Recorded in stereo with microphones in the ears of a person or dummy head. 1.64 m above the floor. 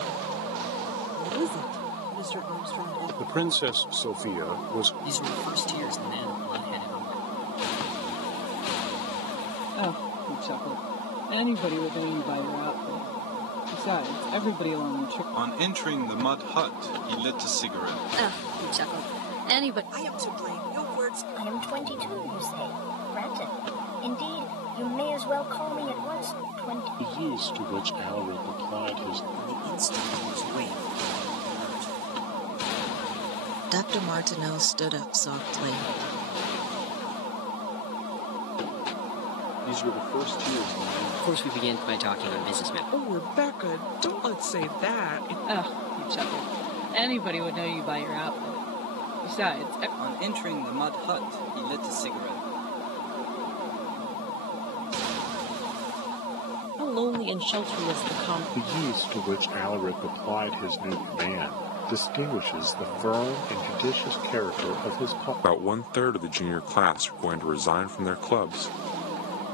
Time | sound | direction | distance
1.2 | a woman speaking | 25° right (ahead or behind) | ?
3.2 | a man speaking | 20° right (ahead or behind) | ?
5.0 | a man speaking | 80° left | ?
9.8 | a woman speaking | 30° left (ahead or behind) | ?
15.3 | a man speaking | 80° right | ?
18.1 | a woman speaking | 45° right (ahead or behind) | ?
19.9 | a woman speaking | 75° right (ahead or behind) | ?
21.4 | a woman speaking | 10° left (ahead or behind) | ?
27.0 | a man speaking | 25° right (ahead or behind) | ?
29.4 | a man speaking | 75° right (ahead or behind) | ?
33.7 | a woman speaking | 60° right (ahead or behind) | ?
39.6 | a man speaking | 55° left (ahead or behind) | ?
41.2 | a man speaking | 50° left (ahead or behind) | ?
42.9 | a woman speaking | 60° left (ahead or behind) | ?
45.5 | a woman speaking | 5° right (ahead or behind) | ?
50.0 | a man speaking | 50° right (ahead or behind) | ?
56.8 | a woman speaking | 30° right (ahead or behind) | ?
58.5 | a man speaking | 15° left (ahead or behind) | ?
65.4 | a man speaking | 50° left (ahead or behind) | ?